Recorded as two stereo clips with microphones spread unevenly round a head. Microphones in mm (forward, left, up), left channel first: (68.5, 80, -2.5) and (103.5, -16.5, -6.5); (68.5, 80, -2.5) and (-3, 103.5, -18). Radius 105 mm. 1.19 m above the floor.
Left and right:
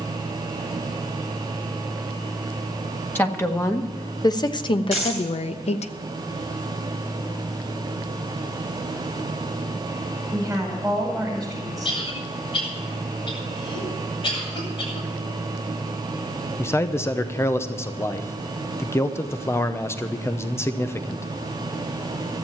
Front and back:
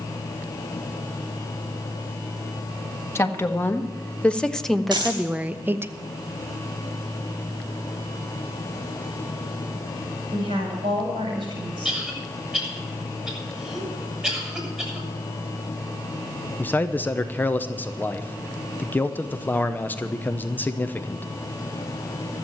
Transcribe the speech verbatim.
Chapter one, the sixteenth of February, eighteen. We have all our instruments. Beside this utter carelessness of life, the guilt of the flower master becomes insignificant.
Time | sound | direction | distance
3.1 | a woman speaking | 40° left | 1.6 m
4.9 | a dropped coin | 140° left | 4.5 m
10.3 | a woman speaking | 160° right | 5 m
11.8 | a cough | 85° left | 9 m
16.6 | a man speaking | 50° left | 0.8 m